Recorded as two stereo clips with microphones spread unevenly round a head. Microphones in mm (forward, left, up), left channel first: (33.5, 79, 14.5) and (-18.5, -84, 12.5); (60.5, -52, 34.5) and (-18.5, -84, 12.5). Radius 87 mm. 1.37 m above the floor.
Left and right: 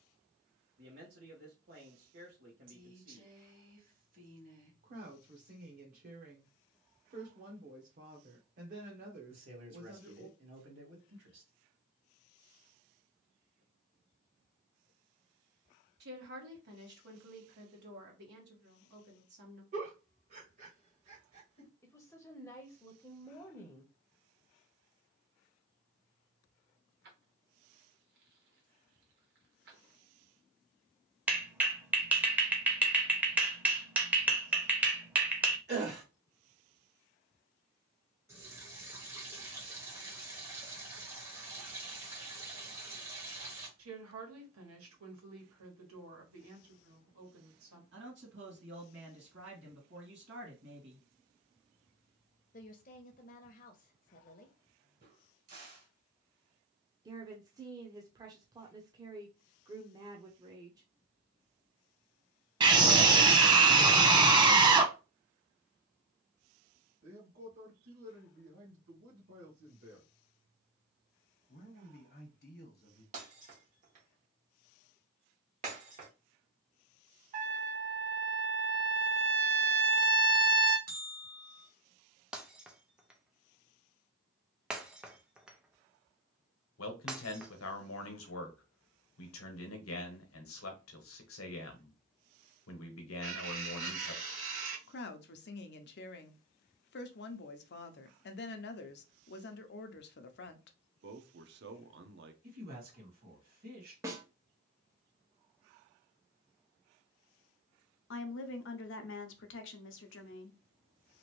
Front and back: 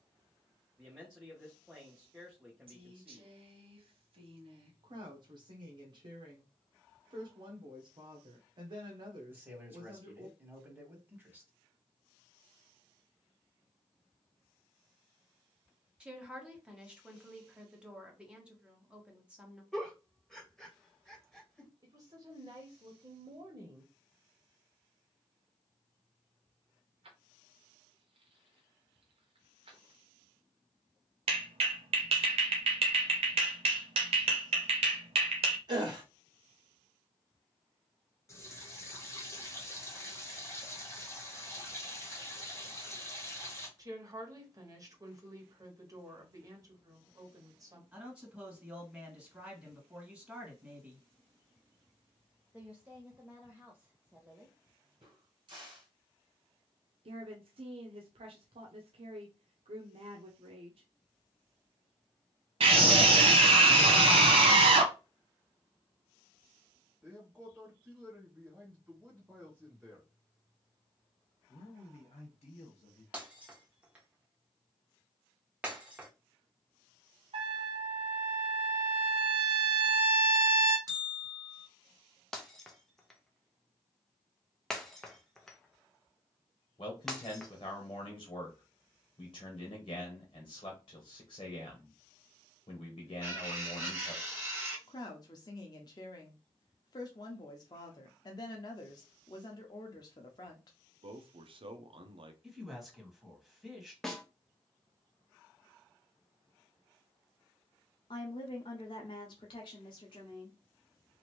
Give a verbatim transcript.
The immensity of this plain scarcely can be D J conceived. Phoenix. Crowds were singing and cheering. First one boy's father, and then another's. The sailors rescued it and opened it with interest. She had hardly finished when Philippe heard the door of the anteroom open with some noise. It was such a nice-looking morning. Ugh. She had hardly finished when Philippe heard the door of the anteroom open with some... I don't suppose the old man described him before you started, maybe. So you're staying at the manor house, said Lily. Garabin, seeing his precious plot miscarry, grew mad with rage. They have got artillery behind the woodpiles in there. Where were the ideals of the... Well content with our morning's work, we turned in again and slept till six a m when we began our morning touch. Crowds were singing and cheering. First one boy's father, and then another's, was under orders for the front. Both were so unlike. If you ask him for fish... I am living under that man's protection, Mister Germain.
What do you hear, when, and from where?
0.8 s a man speaking: 75° right, 1.1 m
2.7 s a woman speaking: 155° right, 1.3 m
4.8 s a woman speaking: 150° right, 0.8 m
9.3 s a man speaking: 95° right, 1.9 m
16.0 s a woman speaking: 85° right, 1.5 m
19.7 s a giggle: 60° right, 1.5 m
21.8 s a woman speaking: 150° left, 0.6 m
27.0 s keys jangling: 140° right, 1.0 m
31.3 s a clap: 170° left, 0.6 m
35.7 s a gasp: 120° right, 1.5 m
38.3 s a running tap: 30° right, 1.4 m
43.8 s a woman speaking: 105° right, 1.6 m
47.9 s a man speaking: 85° right, 2 m
52.5 s a woman speaking: 115° left, 0.6 m
55.0 s a crack: 135° right, 1.9 m
57.0 s a woman speaking: 175° right, 0.5 m
62.6 s a scream: 175° right, 0.9 m
67.0 s a man speaking: 80° right, 1.0 m
71.5 s a man speaking: 40° left, 1.0 m
73.1 s breaking glass: 75° right, 1.3 m
77.3 s a trumpet: 155° right, 0.8 m
80.9 s a bell: 110° right, 1.4 m
82.3 s breaking glass: 25° right, 0.5 m
86.8 s a man speaking: 80° left, 0.9 m
93.2 s cutlery clinking: 95° right, 1.9 m
94.9 s a woman speaking: 80° left, 0.6 m
101.0 s a man speaking: 140° right, 0.6 m
102.4 s a man speaking: 70° right, 1.7 m
104.0 s a snare drum: 45° right, 0.8 m
108.1 s a woman speaking: 80° left, 0.6 m